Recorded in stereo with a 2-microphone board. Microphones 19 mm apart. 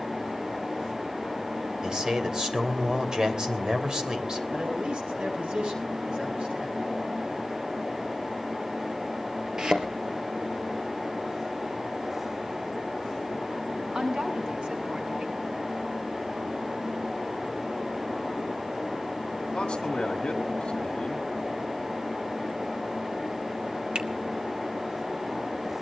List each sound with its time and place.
1.8 s a man speaking: 40° right (ahead or behind), 3 m
4.5 s a man speaking: 85° right, 9.5 m
9.6 s a thud: 40° right (ahead or behind), 2.5 m
13.9 s a woman speaking: 75° right (ahead or behind), 8 m
19.5 s a man speaking: 60° left (ahead or behind), 2.5 m
23.9 s a finger snap: 65° right (ahead or behind), 1.9 m